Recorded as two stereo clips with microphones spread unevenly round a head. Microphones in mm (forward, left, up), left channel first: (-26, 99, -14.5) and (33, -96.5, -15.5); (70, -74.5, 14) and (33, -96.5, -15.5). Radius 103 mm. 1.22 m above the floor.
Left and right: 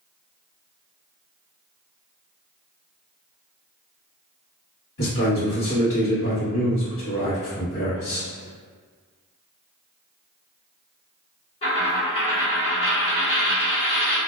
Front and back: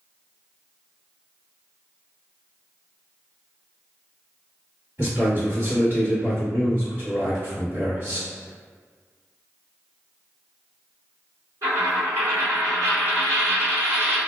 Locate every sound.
5.0 s a man speaking: 135° left, 1.4 m
11.6 s a dropped coin: 160° left, 1.1 m